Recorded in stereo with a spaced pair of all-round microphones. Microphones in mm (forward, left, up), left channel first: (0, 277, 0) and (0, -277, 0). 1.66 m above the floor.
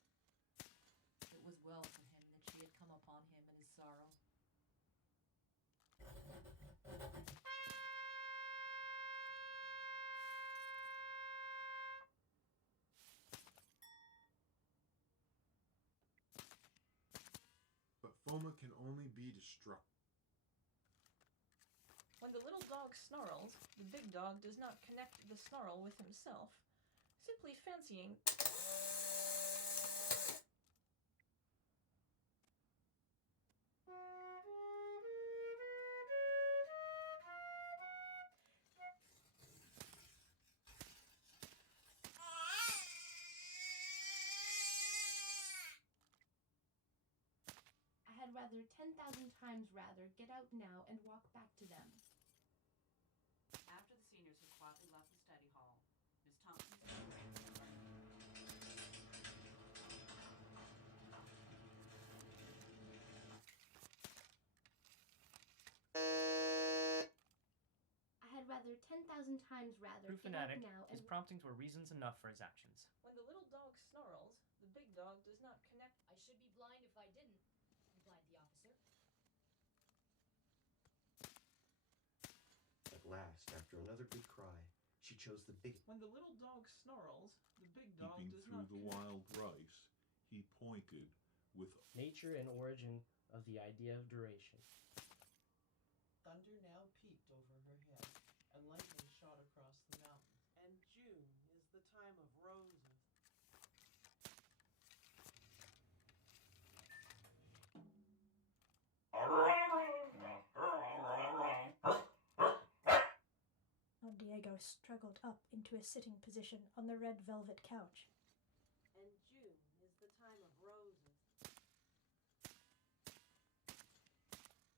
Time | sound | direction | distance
1.3 | a woman speaking | 50° right (ahead or behind) | 0.7 m
6.0 | writing | 5° right (ahead or behind) | 1.5 m
7.4 | a trumpet | 40° right (ahead or behind) | 0.6 m
13.8 | a clink | 10° right (ahead or behind) | 1.7 m
18.0 | a man speaking | 25° right (ahead or behind) | 0.5 m
22.2 | a woman speaking | 70° right (ahead or behind) | 0.7 m
28.3 | a camera shutter | 50° left (ahead or behind) | 0.6 m
33.9 | a flute | 50° left (ahead or behind) | 1.4 m
39.0 | tearing paper | 10° left (ahead or behind) | 1.7 m
42.2 | a baby crying | 10° right (ahead or behind) | 1.6 m
48.1 | a woman speaking | 15° right (ahead or behind) | 1.3 m
53.7 | a woman speaking | 40° left (ahead or behind) | 1.2 m
56.8 | a squeak | 25° left (ahead or behind) | 1.8 m
63.5 | a finger snap | 45° right (ahead or behind) | 0.6 m
65.9 | a buzzer | 5° right (ahead or behind) | 0.5 m
68.2 | a woman speaking | 25° left (ahead or behind) | 1.0 m
70.1 | a man speaking | 55° right (ahead or behind) | 0.5 m
73.0 | a woman speaking | 65° right (ahead or behind) | 1.1 m
76.1 | a woman speaking | centre (ahead or behind) | 1.7 m
82.9 | a man speaking | centre (ahead or behind) | 1.4 m
85.9 | a woman speaking | 25° left (ahead or behind) | 1.1 m
88.0 | a man speaking | 25° left (ahead or behind) | 0.6 m
91.9 | a man speaking | 75° left (ahead or behind) | 0.5 m
96.2 | a woman speaking | 45° left (ahead or behind) | 1.4 m
100.6 | a woman speaking | 65° right (ahead or behind) | 0.9 m
105.3 | a microwave | 20° left (ahead or behind) | 0.9 m
107.8 | a snare drum | 10° left (ahead or behind) | 1.3 m
109.1 | a dog barking | 5° right (ahead or behind) | 2 m
114.0 | a woman speaking | 55° left (ahead or behind) | 0.6 m
118.9 | a woman speaking | 5° left (ahead or behind) | 1.4 m